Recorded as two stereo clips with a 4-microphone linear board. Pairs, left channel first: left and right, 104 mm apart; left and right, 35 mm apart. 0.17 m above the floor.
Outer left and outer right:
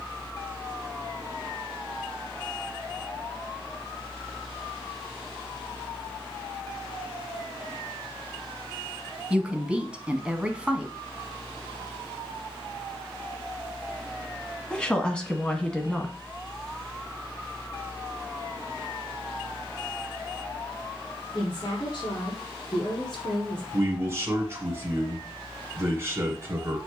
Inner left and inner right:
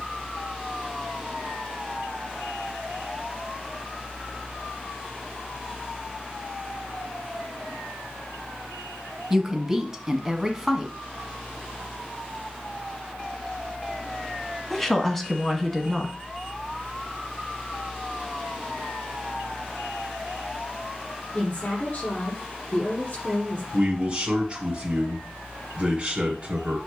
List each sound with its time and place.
9.3 s a woman speaking: 10° right (ahead or behind), 1.1 m
14.7 s a woman speaking: 10° left (ahead or behind), 1.2 m
21.3 s a woman speaking: 50° left (ahead or behind), 5 m
23.7 s a man speaking: 30° right (ahead or behind), 1.8 m